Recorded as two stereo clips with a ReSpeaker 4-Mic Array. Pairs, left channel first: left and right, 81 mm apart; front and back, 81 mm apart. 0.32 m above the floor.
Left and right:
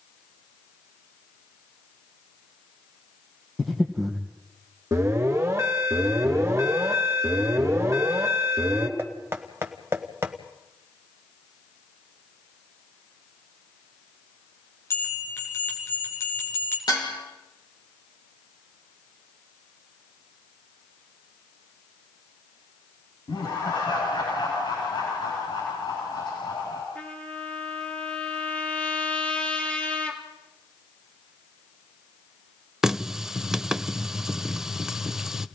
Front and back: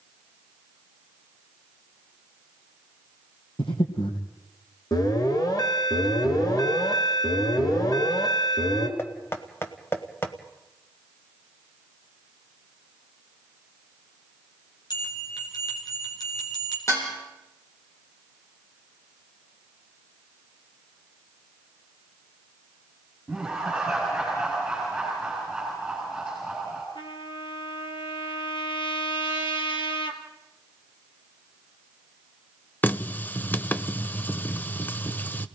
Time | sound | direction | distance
3.6 | breathing | straight ahead | 3 m
4.9 | an alarm | 35° right | 2.5 m
9.0 | knocking | 45° right | 1.4 m
14.9 | a bell | 35° left | 4 m
16.9 | dishes clattering | 55° left | 6 m
23.3 | laughter | 95° left | 6.5 m
26.9 | a trumpet | 15° left | 2.5 m
32.8 | a running tap | 20° right | 0.6 m